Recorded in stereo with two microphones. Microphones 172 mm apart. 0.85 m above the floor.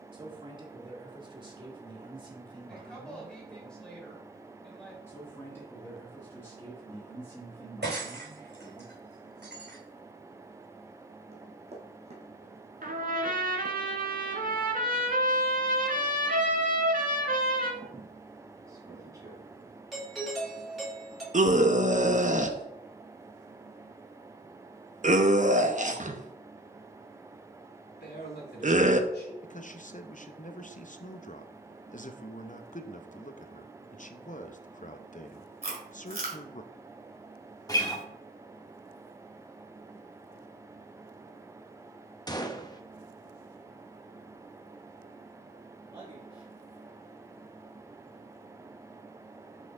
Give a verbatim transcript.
So frantic were their efforts to escape from the unseen thing. A couple of evenings later, in my so frantic were their efforts to escape from the unseen thing. Ugh. Ugh. Because she said we should never see Snowdrop, as if we were not good enough to look at her, and she was, the proud thing. Search her work.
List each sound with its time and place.
0.1 s a man speaking: 25° right (ahead or behind), 1.8 m
2.7 s a woman speaking: 5° left (ahead or behind), 3 m
5.1 s a man speaking: 15° left (ahead or behind), 1.6 m
7.8 s breaking glass: 80° right, 4 m
11.3 s running footsteps: 35° right (ahead or behind), 3 m; by 13.8 s 45° right (ahead or behind), 1.4 m
12.8 s a trumpet: 60° right (ahead or behind), 1.5 m
17.8 s a squeak: 20° right (ahead or behind), 1.9 m
19.9 s a doorbell: centre (ahead or behind), 2.5 m
21.3 s a scream: 45° right (ahead or behind), 0.8 m
28.0 s a man speaking: 70° left (ahead or behind), 2.5 m
29.4 s a man speaking: 50° left (ahead or behind), 0.6 m
35.6 s chewing: 60° right (ahead or behind), 2 m
37.7 s a guitar: 20° left (ahead or behind), 1.2 m
42.3 s a gunshot: 25° left (ahead or behind), 0.6 m
45.8 s a man speaking: 25° right (ahead or behind), 1.6 m